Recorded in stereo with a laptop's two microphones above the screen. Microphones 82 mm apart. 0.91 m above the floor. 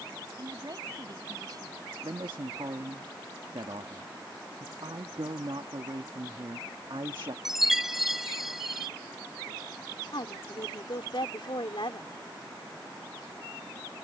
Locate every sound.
0.4 s a woman speaking: 50° right (ahead or behind)
2.0 s a man speaking: 70° right (ahead or behind)
7.5 s a chime: 5° right (ahead or behind)
10.1 s a woman speaking: 75° left (ahead or behind)